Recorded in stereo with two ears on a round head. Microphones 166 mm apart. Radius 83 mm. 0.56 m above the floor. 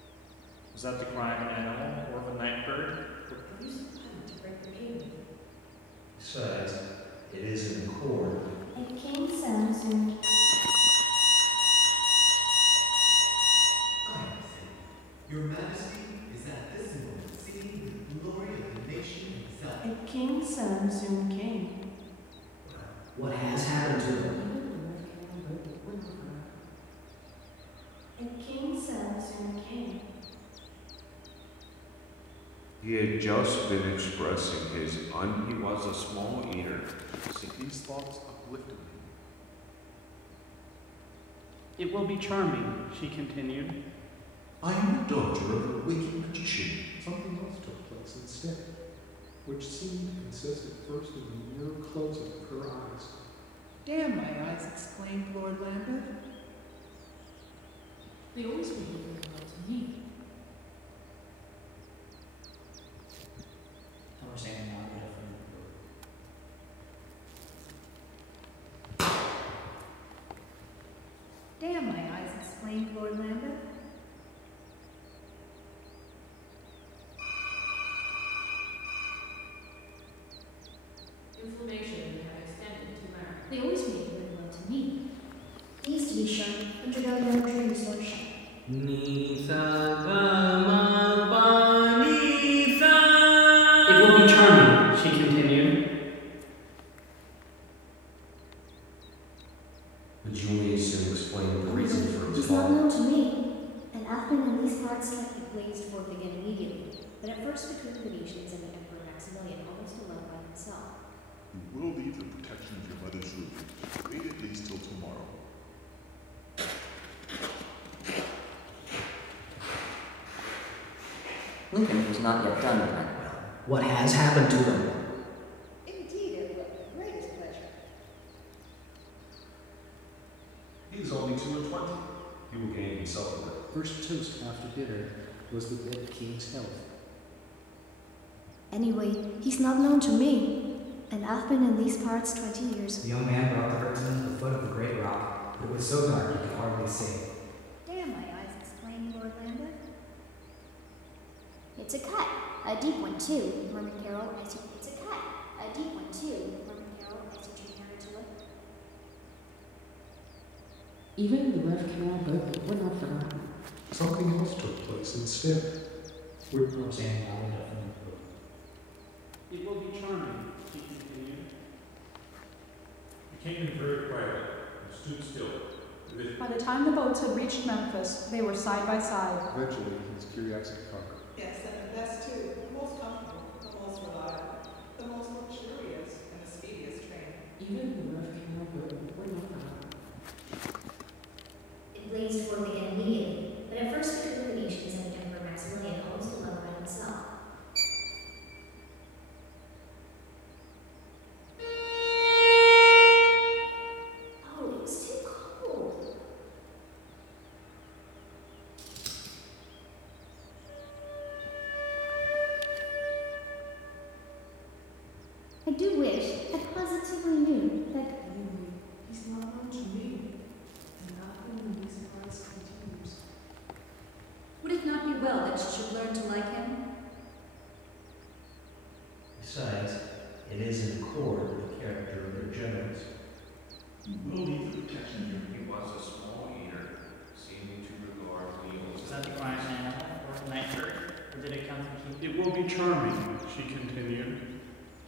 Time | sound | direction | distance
0.7 | a man speaking | 25° left (ahead or behind) | 0.8 m
3.5 | a woman speaking | 55° left (ahead or behind) | 2.5 m
6.2 | a man speaking | 30° right (ahead or behind) | 2.5 m
8.8 | a woman speaking | 20° left (ahead or behind) | 2.5 m
10.2 | an alarm clock | 55° left (ahead or behind) | 2.5 m
14.1 | a man speaking | 60° right (ahead or behind) | 3 m
19.8 | a woman speaking | centre (ahead or behind) | 0.9 m
22.6 | a man speaking | 40° right (ahead or behind) | 2.0 m
24.4 | a woman speaking | 15° left (ahead or behind) | 2.0 m
28.2 | a woman speaking | 60° right (ahead or behind) | 2.5 m
32.8 | a man speaking | 15° left (ahead or behind) | 0.9 m
35.5 | a man speaking | 35° right (ahead or behind) | 0.9 m
37.6 | a man speaking | 5° left (ahead or behind) | 0.6 m
41.8 | a man speaking | 5° right (ahead or behind) | 0.6 m
44.6 | a man speaking | 25° right (ahead or behind) | 1.1 m
47.0 | a man speaking | centre (ahead or behind) | 0.9 m
53.9 | a woman speaking | 30° right (ahead or behind) | 0.7 m
58.4 | a woman speaking | 20° left (ahead or behind) | 1.1 m
64.2 | a man speaking | 40° left (ahead or behind) | 3 m
69.0 | an explosion | 5° right (ahead or behind) | 0.8 m
71.6 | a woman speaking | 10° left (ahead or behind) | 1.0 m
77.2 | typing on a keyboard | 35° left (ahead or behind) | 3 m
81.4 | a woman speaking | 60° left (ahead or behind) | 2.5 m
83.5 | a woman speaking | 25° left (ahead or behind) | 1.1 m
85.8 | a woman speaking | centre (ahead or behind) | 1.6 m
88.7 | singing | 35° right (ahead or behind) | 0.9 m
93.9 | a man speaking | 55° left (ahead or behind) | 1.7 m
100.2 | a man speaking | 15° left (ahead or behind) | 2.5 m
101.7 | a woman speaking | 15° left (ahead or behind) | 0.9 m
105.4 | a woman speaking | 30° left (ahead or behind) | 0.7 m
111.5 | a man speaking | 20° left (ahead or behind) | 0.7 m
116.6 | footsteps | 35° right (ahead or behind) | 0.6 m
121.7 | a man speaking | 20° left (ahead or behind) | 0.7 m
123.2 | a man speaking | 5° left (ahead or behind) | 1.4 m
125.9 | a woman speaking | 35° left (ahead or behind) | 0.8 m
130.9 | a man speaking | 15° left (ahead or behind) | 3 m
133.7 | a man speaking | 20° right (ahead or behind) | 0.6 m
138.7 | a woman speaking | 5° left (ahead or behind) | 0.6 m
143.0 | a man speaking | 10° right (ahead or behind) | 1.4 m
147.9 | a woman speaking | 15° right (ahead or behind) | 0.7 m
151.8 | a woman speaking | 20° right (ahead or behind) | 0.6 m
154.7 | a woman speaking | 20° right (ahead or behind) | 1.0 m
161.2 | a woman speaking | 25° right (ahead or behind) | 0.7 m
163.9 | a man speaking | 55° left (ahead or behind) | 1.3 m
166.7 | a man speaking | 50° left (ahead or behind) | 1.2 m
169.5 | a man speaking | 25° right (ahead or behind) | 0.9 m
173.3 | a man speaking | 20° left (ahead or behind) | 1.9 m
176.4 | a woman speaking | 15° left (ahead or behind) | 0.7 m
179.5 | a man speaking | 20° left (ahead or behind) | 0.6 m
181.4 | a woman speaking | 35° left (ahead or behind) | 2 m
187.6 | a woman speaking | 30° left (ahead or behind) | 2 m
191.9 | a woman speaking | 50° right (ahead or behind) | 2.5 m
197.8 | a violin | 30° right (ahead or behind) | 0.8 m
201.6 | a violin | 70° left (ahead or behind) | 2.5 m
204.4 | a woman speaking | 20° right (ahead or behind) | 2 m
208.8 | scissors | 60° right (ahead or behind) | 1.0 m
210.7 | a flute | 40° left (ahead or behind) | 0.5 m
215.7 | a woman speaking | 20° left (ahead or behind) | 0.6 m
218.2 | a woman speaking | 55° left (ahead or behind) | 2 m
224.6 | a woman speaking | 45° right (ahead or behind) | 1.1 m
229.4 | a man speaking | 20° left (ahead or behind) | 2.5 m
234.1 | a man speaking | 45° left (ahead or behind) | 2.5 m
235.5 | a man speaking | 70° left (ahead or behind) | 2.5 m
239.0 | a man speaking | 5° right (ahead or behind) | 1.2 m
242.2 | a man speaking | 55° right (ahead or behind) | 1.1 m